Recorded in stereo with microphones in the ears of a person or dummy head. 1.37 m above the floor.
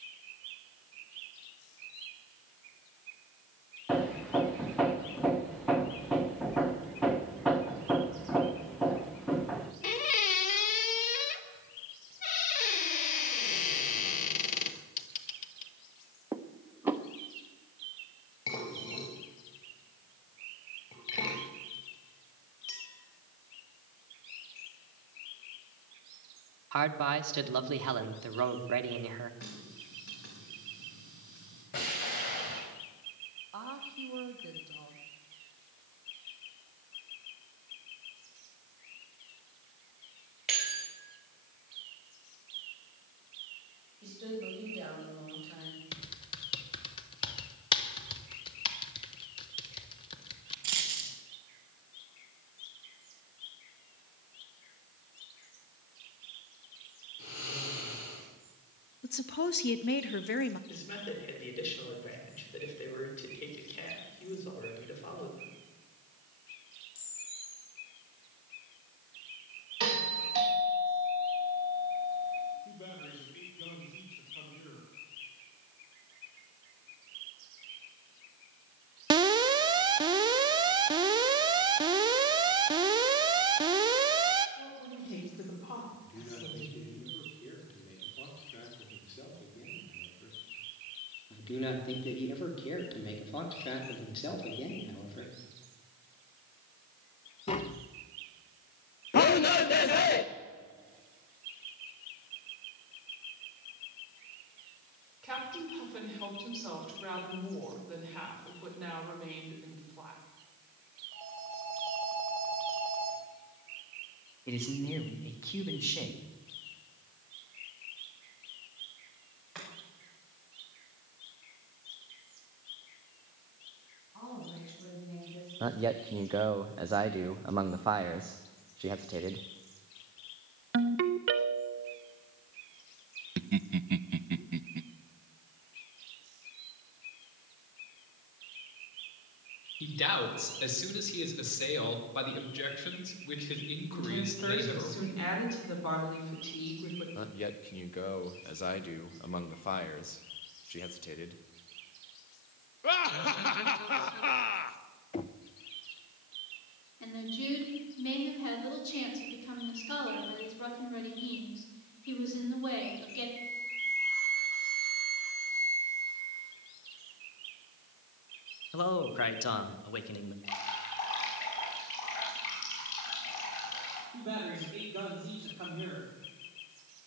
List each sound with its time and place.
3.9 s hammering: 5° left (ahead or behind), 0.9 m
9.8 s a squeak: 40° left (ahead or behind), 1.0 m
16.3 s dishes clattering: 10° right (ahead or behind), 1.0 m
18.5 s dishes clattering: 25° left (ahead or behind), 4.5 m
22.7 s a clink: 20° left (ahead or behind), 1.7 m
26.7 s a man speaking: 80° right, 1.1 m
29.4 s a running tap: 55° left (ahead or behind), 5 m
31.7 s an explosion: 45° left (ahead or behind), 2 m
33.5 s a woman speaking: 75° right (ahead or behind), 1.3 m
40.5 s a bell: 5° right (ahead or behind), 4 m
44.0 s a woman speaking: 25° right (ahead or behind), 7 m
45.9 s typing on a keyboard: 25° left (ahead or behind), 1.1 m
50.6 s a dropped coin: 15° right (ahead or behind), 1.3 m
57.2 s snoring: 80° left, 8 m
59.0 s a woman speaking: 50° left (ahead or behind), 0.8 m
60.7 s a man speaking: 40° left (ahead or behind), 5 m
67.0 s a camera shutter: 75° left (ahead or behind), 6 m
69.8 s a doorbell: 25° right (ahead or behind), 5.5 m
72.7 s a man speaking: 55° left (ahead or behind), 3 m
79.1 s an alarm: 20° right (ahead or behind), 0.6 m
84.6 s a woman speaking: 60° left (ahead or behind), 4 m
85.9 s a man speaking: 35° left (ahead or behind), 3 m
91.3 s a man speaking: 25° left (ahead or behind), 2 m
97.5 s tapping: 30° left (ahead or behind), 0.7 m
99.1 s a shout: 45° left (ahead or behind), 0.5 m
105.2 s a woman speaking: centre (ahead or behind), 6 m
111.1 s a phone ringing: 55° right (ahead or behind), 3.5 m
114.5 s a man speaking: 15° left (ahead or behind), 1.7 m
119.5 s chopping: centre (ahead or behind), 6.5 m
124.1 s a woman speaking: 75° left (ahead or behind), 8 m
125.6 s a man speaking: 20° right (ahead or behind), 0.6 m
130.7 s a ringtone: 50° right (ahead or behind), 0.9 m
133.4 s laughter: 45° right (ahead or behind), 0.6 m
139.8 s a man speaking: 65° left (ahead or behind), 3 m
143.9 s a woman speaking: 80° left, 4 m
147.2 s a man speaking: 40° left (ahead or behind), 1.0 m
152.8 s laughter: 50° left (ahead or behind), 0.7 m
155.1 s knocking: 30° left (ahead or behind), 0.6 m
157.0 s a woman speaking: 85° left, 4.5 m
163.4 s a flute: 35° right (ahead or behind), 1.5 m
168.7 s a man speaking: 80° left, 1.2 m
170.4 s dripping: 45° left (ahead or behind), 6 m
174.1 s a man speaking: 40° right (ahead or behind), 4.5 m